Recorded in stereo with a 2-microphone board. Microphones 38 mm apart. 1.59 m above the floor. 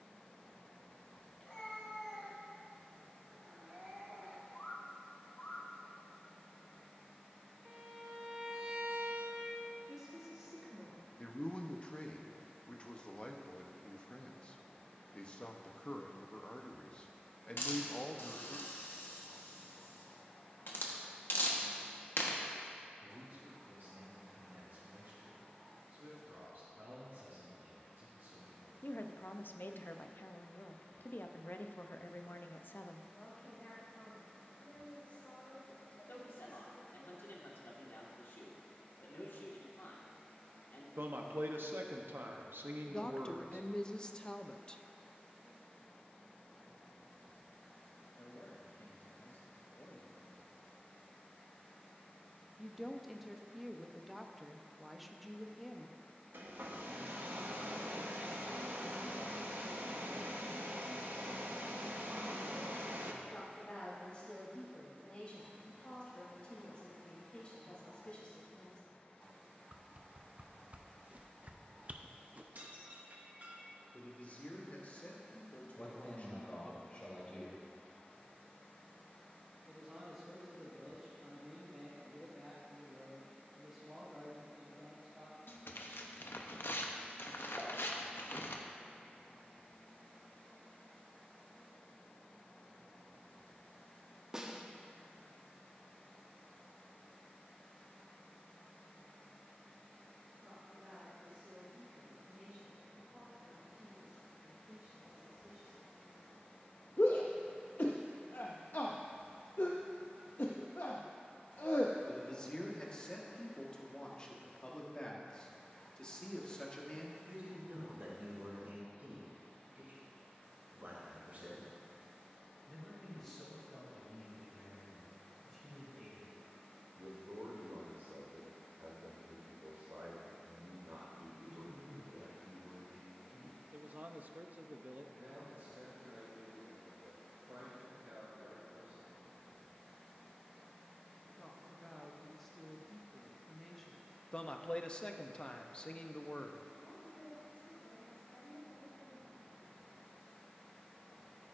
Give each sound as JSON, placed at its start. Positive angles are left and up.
{"t": 1.4, "sound": "a cat meowing", "side_deg": 25, "distance_m": 2.5}
{"t": 4.5, "sound": "a bird", "side_deg": 85, "distance_m": 2.0}
{"t": 7.7, "sound": "a violin", "side_deg": -40, "distance_m": 1.2}
{"t": 9.9, "sound": "a woman speaking", "side_deg": -15, "distance_m": 1.4}
{"t": 11.2, "sound": "a man speaking", "side_deg": 35, "distance_m": 0.8}
{"t": 17.6, "sound": "a hiss", "side_deg": 75, "distance_m": 1.2}
{"t": 23.0, "sound": "a man speaking", "side_deg": -80, "distance_m": 2.5}
{"t": 28.8, "sound": "a woman speaking", "side_deg": 65, "distance_m": 0.6}
{"t": 33.1, "sound": "a woman speaking", "side_deg": 40, "distance_m": 2.5}
{"t": 36.1, "sound": "a man speaking", "side_deg": 85, "distance_m": 1.7}
{"t": 41.0, "sound": "a man speaking", "side_deg": -75, "distance_m": 0.9}
{"t": 42.9, "sound": "a woman speaking", "side_deg": 25, "distance_m": 0.5}
{"t": 48.1, "sound": "a man speaking", "side_deg": 70, "distance_m": 1.6}
{"t": 52.6, "sound": "a woman speaking", "side_deg": 0, "distance_m": 0.7}
{"t": 56.3, "sound": "a hair dryer", "side_deg": -75, "distance_m": 1.0}
{"t": 63.2, "sound": "a woman speaking", "side_deg": 30, "distance_m": 3.0}
{"t": 69.7, "sound": "a whoosh", "side_deg": -40, "distance_m": 0.5}
{"t": 72.5, "sound": "dishes clattering", "side_deg": -55, "distance_m": 1.4}
{"t": 73.9, "sound": "a man speaking", "side_deg": 45, "distance_m": 1.5}
{"t": 75.8, "sound": "a man speaking", "side_deg": 35, "distance_m": 3.0}
{"t": 79.7, "sound": "a man speaking", "side_deg": -10, "distance_m": 1.5}
{"t": 85.5, "sound": "tearing paper", "side_deg": 80, "distance_m": 0.7}
{"t": 87.6, "sound": "a pop", "side_deg": 55, "distance_m": 1.9}
{"t": 94.3, "sound": "a snare drum", "side_deg": -15, "distance_m": 0.8}
{"t": 100.3, "sound": "a woman speaking", "side_deg": -25, "distance_m": 3.0}
{"t": 107.0, "sound": "a shout", "side_deg": 65, "distance_m": 0.6}
{"t": 112.1, "sound": "a man speaking", "side_deg": 25, "distance_m": 1.4}
{"t": 117.3, "sound": "a man speaking", "side_deg": -50, "distance_m": 2.5}
{"t": 122.7, "sound": "a man speaking", "side_deg": 5, "distance_m": 3.0}
{"t": 127.0, "sound": "a man speaking", "side_deg": -65, "distance_m": 2.5}
{"t": 131.4, "sound": "a man speaking", "side_deg": -20, "distance_m": 3.5}
{"t": 133.7, "sound": "a man speaking", "side_deg": -50, "distance_m": 0.6}
{"t": 135.2, "sound": "a man speaking", "side_deg": -70, "distance_m": 3.5}
{"t": 141.3, "sound": "a woman speaking", "side_deg": 10, "distance_m": 0.7}
{"t": 144.3, "sound": "a man speaking", "side_deg": 25, "distance_m": 0.6}
{"t": 146.7, "sound": "a woman speaking", "side_deg": 60, "distance_m": 3.5}